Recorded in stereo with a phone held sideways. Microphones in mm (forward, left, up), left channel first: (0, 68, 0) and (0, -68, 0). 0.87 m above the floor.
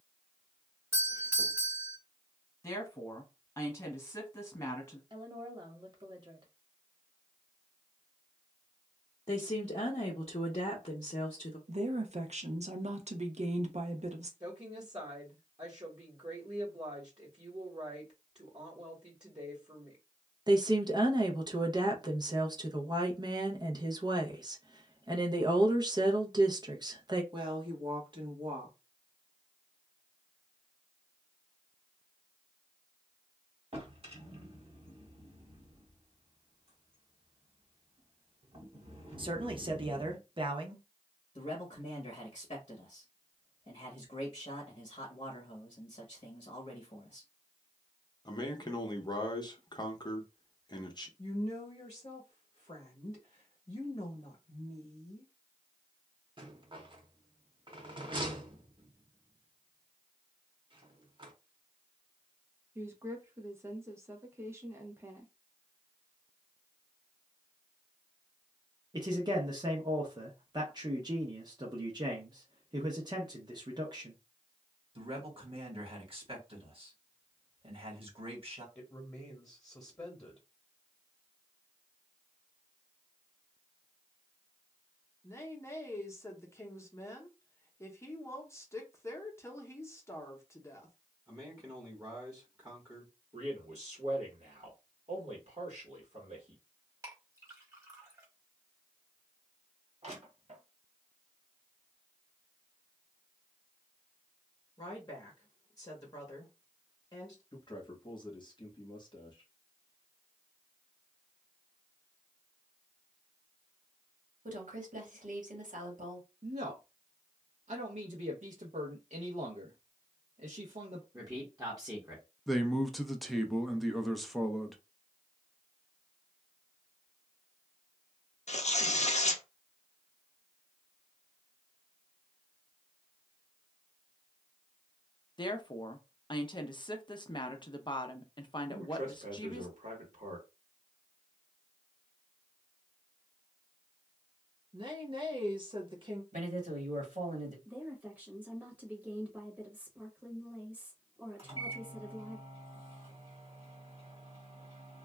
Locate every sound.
0.9 s a doorbell: 20° right (ahead or behind), 1.8 m
2.6 s a woman speaking: 20° left (ahead or behind), 1.3 m
5.1 s a woman speaking: 35° right (ahead or behind), 1.5 m
9.3 s a woman speaking: 45° left (ahead or behind), 0.7 m
11.7 s a woman speaking: 55° right (ahead or behind), 0.6 m
14.4 s a woman speaking: 35° right (ahead or behind), 1.3 m
20.5 s a woman speaking: 30° right (ahead or behind), 0.6 m
27.3 s a woman speaking: 35° right (ahead or behind), 1.0 m
33.7 s a drawer: 50° right (ahead or behind), 1.3 m
39.2 s a man speaking: 40° right (ahead or behind), 0.7 m
41.4 s a man speaking: 40° left (ahead or behind), 1.0 m
48.2 s a man speaking: 30° left (ahead or behind), 0.7 m
51.2 s a woman speaking: 35° left (ahead or behind), 0.9 m
56.4 s a rattle: 35° right (ahead or behind), 0.7 m
62.8 s a woman speaking: 20° right (ahead or behind), 0.5 m
68.9 s a man speaking: 35° right (ahead or behind), 0.7 m
75.0 s a man speaking: 45° right (ahead or behind), 1.4 m
78.8 s a man speaking: 25° left (ahead or behind), 0.9 m
85.2 s a woman speaking: 20° left (ahead or behind), 0.9 m
91.3 s a man speaking: 25° right (ahead or behind), 1.2 m
93.3 s a man speaking: 45° right (ahead or behind), 1.2 m
97.0 s a clink: 25° right (ahead or behind), 1.1 m
100.0 s crushing: 50° right (ahead or behind), 1.5 m
104.8 s a woman speaking: 30° left (ahead or behind), 1.0 m
107.5 s a man speaking: 35° left (ahead or behind), 1.1 m
114.5 s a woman speaking: 75° right (ahead or behind), 1.3 m
116.4 s a man speaking: 60° right (ahead or behind), 0.6 m
121.1 s a man speaking: 25° right (ahead or behind), 1.1 m
122.5 s a man speaking: centre (ahead or behind), 0.6 m
128.5 s tearing paper: 55° left (ahead or behind), 0.5 m
135.4 s a woman speaking: 35° left (ahead or behind), 0.6 m
138.7 s a man speaking: 70° right (ahead or behind), 1.1 m
144.7 s a woman speaking: 40° right (ahead or behind), 1.0 m
146.3 s a man speaking: 65° right (ahead or behind), 1.3 m
147.7 s a woman speaking: 10° right (ahead or behind), 1.2 m
151.4 s a microwave: 50° right (ahead or behind), 1.3 m